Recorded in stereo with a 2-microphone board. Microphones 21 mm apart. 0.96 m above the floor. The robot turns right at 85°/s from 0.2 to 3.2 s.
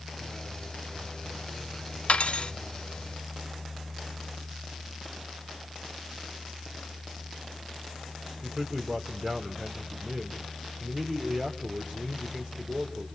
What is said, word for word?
He quickly brought them down and handcuffed his men, and immediately afterwards leaned against the door post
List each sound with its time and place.
2.1 s cutlery clinking: 100° left, 0.9 m; by 2.5 s 135° left, 0.9 m
8.4 s a man speaking: 55° right (ahead or behind), 3 m